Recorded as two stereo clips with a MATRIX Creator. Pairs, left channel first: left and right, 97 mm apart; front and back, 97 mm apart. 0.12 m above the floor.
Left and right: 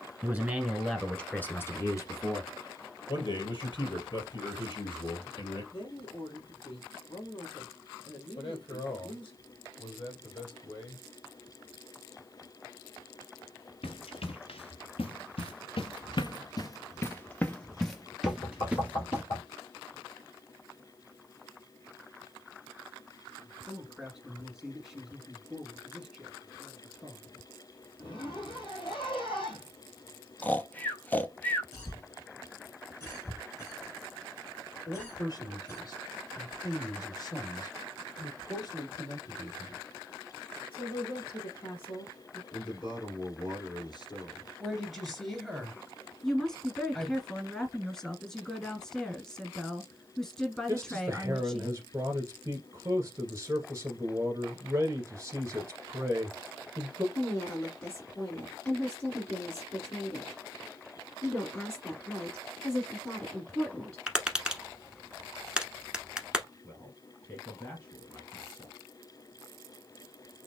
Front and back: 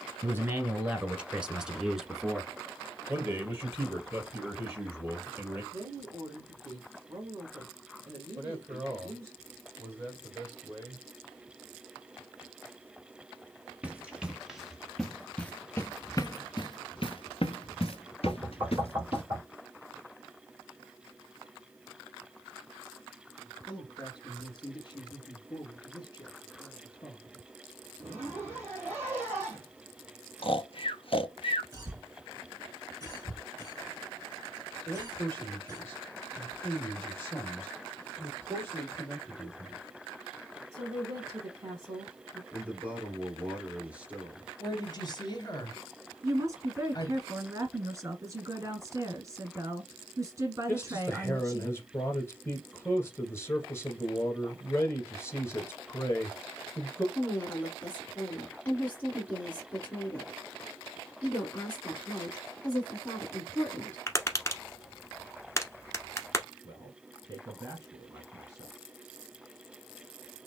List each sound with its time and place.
0.2 s a man speaking: 140° right, 1.1 m; by 2.5 s 90° left, 1.4 m
3.1 s a man speaking: 120° left, 4 m
5.7 s a woman speaking: 120° left, 3.5 m
8.4 s a man speaking: 120° left, 3.5 m
13.8 s running footsteps: 105° left, 1.6 m; by 19.2 s 15° right, 1.6 m
18.2 s knocking: 110° left, 4 m
23.7 s a man speaking: 10° right, 2.5 m
28.0 s a zipper: 115° left, 3.5 m
30.4 s snoring: 15° left, 0.5 m
31.7 s a cough: 135° left, 2.0 m
34.9 s a man speaking: 70° left, 1.8 m
40.7 s a woman speaking: 120° left, 3.5 m
42.5 s a man speaking: 105° left, 2 m
44.6 s a woman speaking: straight ahead, 2 m
46.2 s a woman speaking: 165° left, 1.2 m
50.7 s a man speaking: 50° right, 1.7 m
57.1 s a woman speaking: 30° left, 1.6 m
64.1 s tapping: 15° right, 1.0 m
66.6 s a man speaking: 140° left, 2 m